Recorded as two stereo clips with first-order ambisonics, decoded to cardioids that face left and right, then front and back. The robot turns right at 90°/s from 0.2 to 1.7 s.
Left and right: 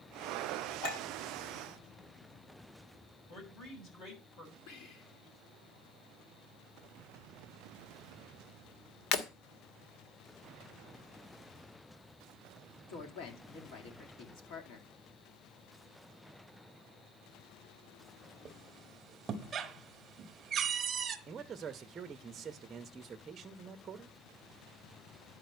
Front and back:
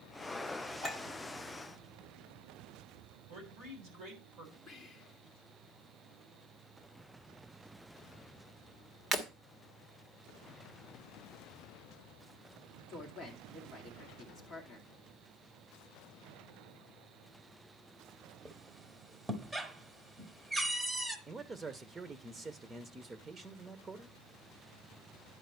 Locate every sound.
0.8 s a clink: 55° left, 5 m; by 1.0 s 70° left, 5 m
3.3 s a man speaking: 125° left, 7 m
4.7 s whispering: 70° left, 3 m
9.1 s breaking glass: 105° left, 1.8 m
12.9 s a woman speaking: 75° left, 2.5 m
18.4 s a squeak: 105° right, 0.9 m
21.3 s a man speaking: 115° right, 0.5 m